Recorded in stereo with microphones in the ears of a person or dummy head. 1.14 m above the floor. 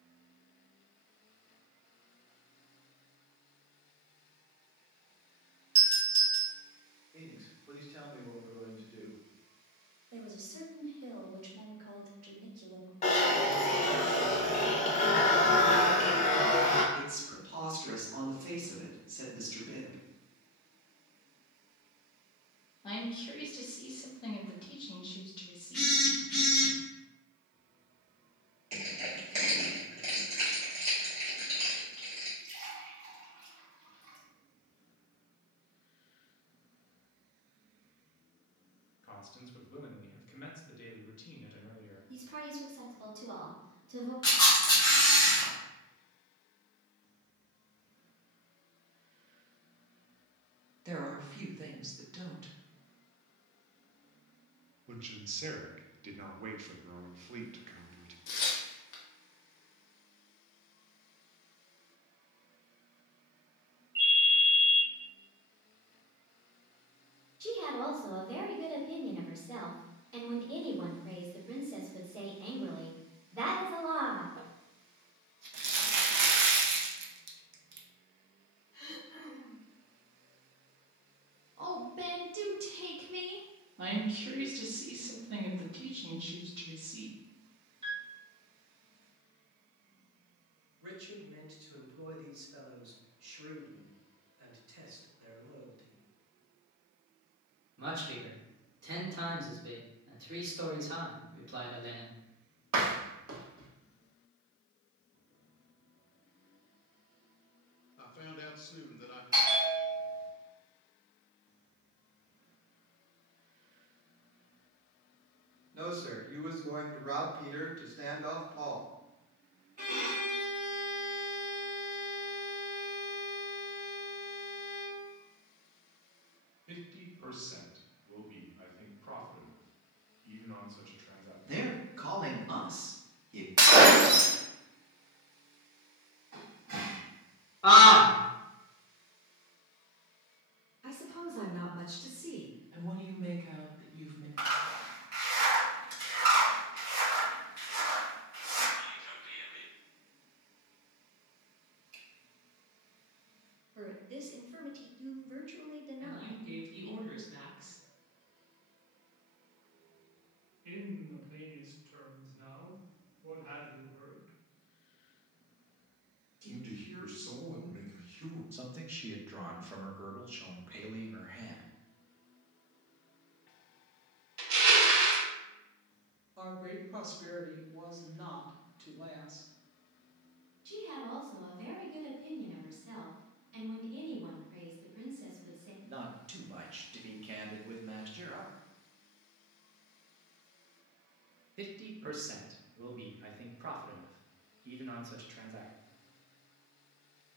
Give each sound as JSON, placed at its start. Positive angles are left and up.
{"t": 5.8, "sound": "a doorbell", "side_deg": -20, "distance_m": 1.2}
{"t": 7.1, "sound": "a man speaking", "side_deg": -10, "distance_m": 1.8}
{"t": 10.1, "sound": "a woman speaking", "side_deg": -85, "distance_m": 1.3}
{"t": 13.0, "sound": "a zipper", "side_deg": 45, "distance_m": 0.5}
{"t": 16.9, "sound": "a woman speaking", "side_deg": -35, "distance_m": 1.3}
{"t": 22.8, "sound": "a woman speaking", "side_deg": 30, "distance_m": 0.9}
{"t": 25.7, "sound": "a phone buzzing", "side_deg": 10, "distance_m": 1.3}
{"t": 28.7, "sound": "crushing", "side_deg": -25, "distance_m": 1.3}
{"t": 32.4, "sound": "a splash", "side_deg": -70, "distance_m": 1.5}
{"t": 39.0, "sound": "a man speaking", "side_deg": 45, "distance_m": 0.7}
{"t": 42.1, "sound": "a woman speaking", "side_deg": -70, "distance_m": 1.5}
{"t": 44.2, "sound": "a camera shutter", "side_deg": 30, "distance_m": 0.9}
{"t": 50.9, "sound": "a woman speaking", "side_deg": -15, "distance_m": 0.6}
{"t": 54.9, "sound": "a man speaking", "side_deg": -40, "distance_m": 0.6}
{"t": 58.3, "sound": "tearing paper", "side_deg": 60, "distance_m": 0.5}
{"t": 64.0, "sound": "a ringtone", "side_deg": -20, "distance_m": 1.5}
{"t": 67.4, "sound": "a woman speaking", "side_deg": -10, "distance_m": 1.6}
{"t": 74.4, "sound": "crumpling", "side_deg": -50, "distance_m": 0.5}
{"t": 78.7, "sound": "throat clearing", "side_deg": 25, "distance_m": 1.1}
{"t": 81.6, "sound": "a woman speaking", "side_deg": -30, "distance_m": 0.6}
{"t": 83.8, "sound": "a woman speaking", "side_deg": -50, "distance_m": 1.0}
{"t": 87.8, "sound": "a piano", "side_deg": -15, "distance_m": 0.8}
{"t": 90.8, "sound": "a man speaking", "side_deg": -85, "distance_m": 1.9}
{"t": 97.8, "sound": "a man speaking", "side_deg": -55, "distance_m": 1.5}
{"t": 102.7, "sound": "a door slam", "side_deg": -70, "distance_m": 0.8}
{"t": 108.0, "sound": "a man speaking", "side_deg": 45, "distance_m": 0.6}
{"t": 109.3, "sound": "a bell", "side_deg": -15, "distance_m": 0.7}
{"t": 115.7, "sound": "a man speaking", "side_deg": -35, "distance_m": 1.1}
{"t": 119.8, "sound": "a violin", "side_deg": -35, "distance_m": 1.1}
{"t": 126.7, "sound": "a man speaking", "side_deg": -85, "distance_m": 1.5}
{"t": 131.4, "sound": "a man speaking", "side_deg": -70, "distance_m": 1.5}
{"t": 133.6, "sound": "breaking glass", "side_deg": -20, "distance_m": 0.9}
{"t": 136.3, "sound": "a cupboard door", "side_deg": -80, "distance_m": 2.0}
{"t": 137.6, "sound": "a scream", "side_deg": 30, "distance_m": 0.8}
{"t": 140.8, "sound": "a woman speaking", "side_deg": -40, "distance_m": 1.9}
{"t": 142.7, "sound": "a woman speaking", "side_deg": -30, "distance_m": 1.3}
{"t": 144.4, "sound": "a zipper", "side_deg": -50, "distance_m": 1.8}
{"t": 148.8, "sound": "whispering", "side_deg": 20, "distance_m": 1.5}
{"t": 151.9, "sound": "a finger snap", "side_deg": -85, "distance_m": 1.5}
{"t": 153.8, "sound": "a woman speaking", "side_deg": -40, "distance_m": 0.8}
{"t": 156.0, "sound": "a woman speaking", "side_deg": -75, "distance_m": 1.9}
{"t": 160.6, "sound": "a woman speaking", "side_deg": -85, "distance_m": 1.9}
{"t": 166.4, "sound": "a man speaking", "side_deg": -40, "distance_m": 1.6}
{"t": 168.5, "sound": "a man speaking", "side_deg": -5, "distance_m": 0.5}
{"t": 174.4, "sound": "crushing", "side_deg": -70, "distance_m": 0.7}
{"t": 176.4, "sound": "a woman speaking", "side_deg": -25, "distance_m": 1.3}
{"t": 180.7, "sound": "a woman speaking", "side_deg": -90, "distance_m": 1.9}
{"t": 185.8, "sound": "a man speaking", "side_deg": -25, "distance_m": 0.6}
{"t": 191.6, "sound": "a man speaking", "side_deg": -45, "distance_m": 0.8}